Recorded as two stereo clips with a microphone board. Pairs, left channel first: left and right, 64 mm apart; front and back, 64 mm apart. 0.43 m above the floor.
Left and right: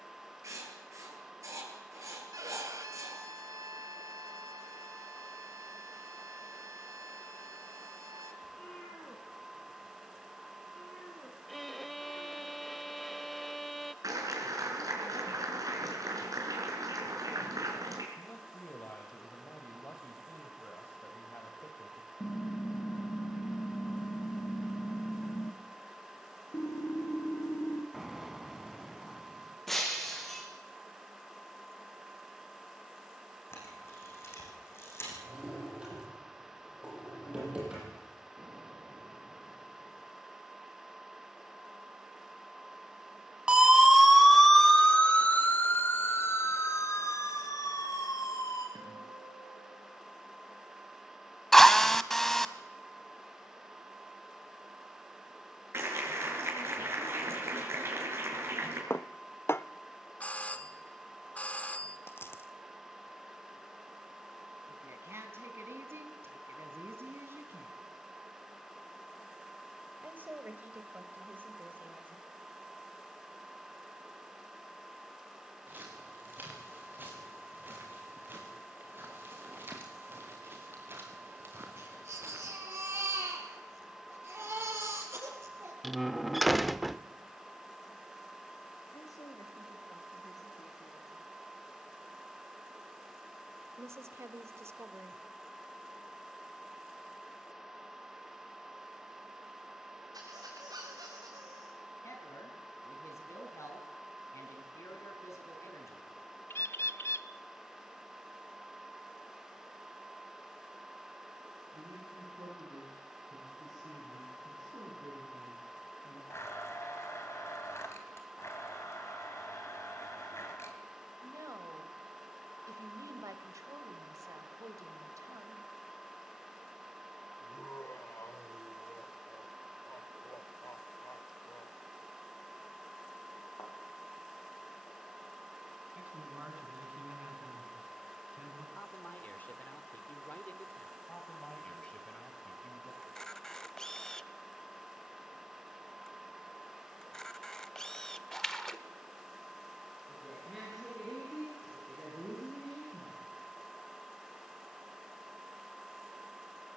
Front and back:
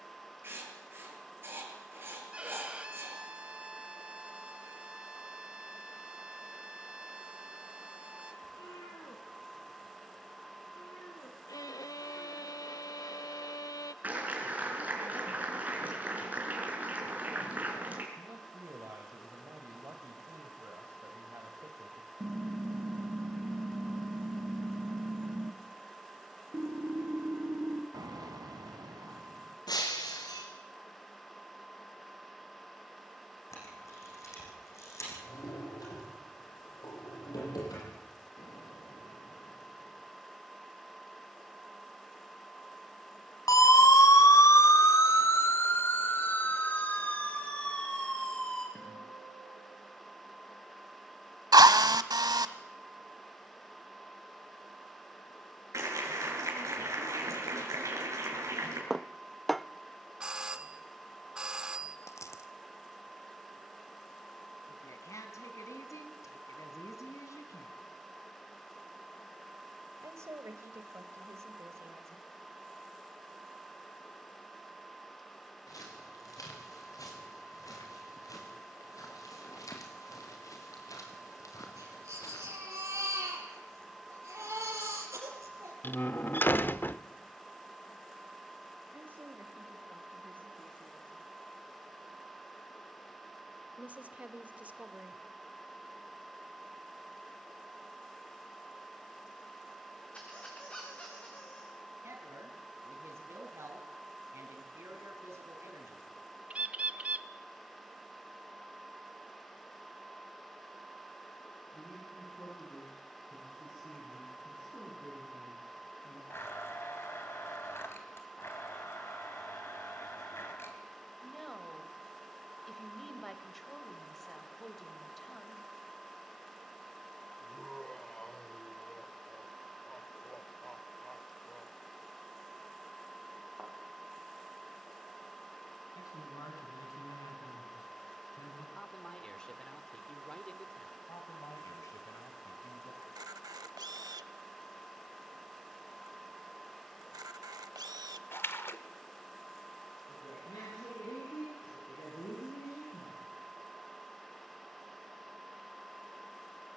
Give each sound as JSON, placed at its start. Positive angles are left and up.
{"t": 0.4, "sound": "writing", "azimuth_deg": -125, "distance_m": 7.0}
{"t": 2.3, "sound": "a violin", "azimuth_deg": -110, "distance_m": 2.0}
{"t": 8.4, "sound": "a cat meowing", "azimuth_deg": 20, "distance_m": 6.5}
{"t": 11.5, "sound": "a violin", "azimuth_deg": 0, "distance_m": 0.7}
{"t": 14.0, "sound": "a clap", "azimuth_deg": -115, "distance_m": 5.0}
{"t": 18.2, "sound": "a man speaking", "azimuth_deg": 140, "distance_m": 3.0}
{"t": 22.2, "sound": "typing on a keyboard", "azimuth_deg": 130, "distance_m": 2.5}
{"t": 27.9, "sound": "an explosion", "azimuth_deg": -175, "distance_m": 1.4}
{"t": 29.7, "sound": "breaking glass", "azimuth_deg": 5, "distance_m": 3.0}
{"t": 33.5, "sound": "a camera shutter", "azimuth_deg": 40, "distance_m": 7.5}
{"t": 35.0, "sound": "a drawer", "azimuth_deg": -15, "distance_m": 10.0}
{"t": 38.4, "sound": "an explosion", "azimuth_deg": -15, "distance_m": 3.0}
{"t": 43.5, "sound": "a siren", "azimuth_deg": -15, "distance_m": 3.5}
{"t": 48.8, "sound": "a guitar", "azimuth_deg": -60, "distance_m": 10.0}
{"t": 51.5, "sound": "a drill", "azimuth_deg": 175, "distance_m": 1.1}
{"t": 55.7, "sound": "a clap", "azimuth_deg": -140, "distance_m": 6.0}
{"t": 58.9, "sound": "dishes clattering", "azimuth_deg": 85, "distance_m": 0.5}
{"t": 60.2, "sound": "a doorbell", "azimuth_deg": 115, "distance_m": 1.2}
{"t": 62.1, "sound": "a dropped coin", "azimuth_deg": 40, "distance_m": 1.2}
{"t": 64.7, "sound": "a woman speaking", "azimuth_deg": -40, "distance_m": 3.0}
{"t": 70.0, "sound": "a woman speaking", "azimuth_deg": -145, "distance_m": 2.5}
{"t": 75.7, "sound": "footsteps", "azimuth_deg": -30, "distance_m": 7.5}
{"t": 81.8, "sound": "a baby crying", "azimuth_deg": -140, "distance_m": 6.0}
{"t": 85.8, "sound": "a door slam", "azimuth_deg": 0, "distance_m": 0.7}
{"t": 88.9, "sound": "a woman speaking", "azimuth_deg": 120, "distance_m": 6.0}
{"t": 93.8, "sound": "a woman speaking", "azimuth_deg": -120, "distance_m": 1.3}
{"t": 100.1, "sound": "a squeak", "azimuth_deg": -75, "distance_m": 5.0}
{"t": 102.0, "sound": "a man speaking", "azimuth_deg": 130, "distance_m": 4.5}
{"t": 106.5, "sound": "a bird", "azimuth_deg": 115, "distance_m": 0.7}
{"t": 111.7, "sound": "a man speaking", "azimuth_deg": -65, "distance_m": 6.0}
{"t": 116.3, "sound": "a blender", "azimuth_deg": 50, "distance_m": 2.5}
{"t": 121.2, "sound": "a woman speaking", "azimuth_deg": -90, "distance_m": 2.5}
{"t": 127.4, "sound": "laughter", "azimuth_deg": 70, "distance_m": 1.9}
{"t": 133.6, "sound": "a thud", "azimuth_deg": 105, "distance_m": 6.0}
{"t": 135.9, "sound": "a man speaking", "azimuth_deg": -25, "distance_m": 5.0}
{"t": 138.8, "sound": "a man speaking", "azimuth_deg": 60, "distance_m": 1.3}
{"t": 141.1, "sound": "a man speaking", "azimuth_deg": 20, "distance_m": 2.5}
{"t": 143.0, "sound": "a camera shutter", "azimuth_deg": 170, "distance_m": 0.6}
{"t": 148.3, "sound": "a splash", "azimuth_deg": 10, "distance_m": 1.2}
{"t": 150.1, "sound": "a woman speaking", "azimuth_deg": 0, "distance_m": 7.5}